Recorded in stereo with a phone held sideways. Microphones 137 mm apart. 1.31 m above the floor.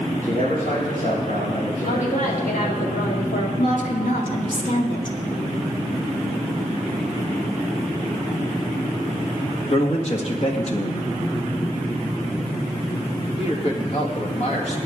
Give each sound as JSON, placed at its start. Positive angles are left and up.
{"t": 0.2, "sound": "a man speaking", "side_deg": 65, "distance_m": 6.0}
{"t": 1.9, "sound": "a woman speaking", "side_deg": 70, "distance_m": 2.5}
{"t": 3.6, "sound": "a woman speaking", "side_deg": 75, "distance_m": 2.5}
{"t": 9.7, "sound": "a man speaking", "side_deg": 50, "distance_m": 1.7}
{"t": 13.4, "sound": "a man speaking", "side_deg": 55, "distance_m": 2.5}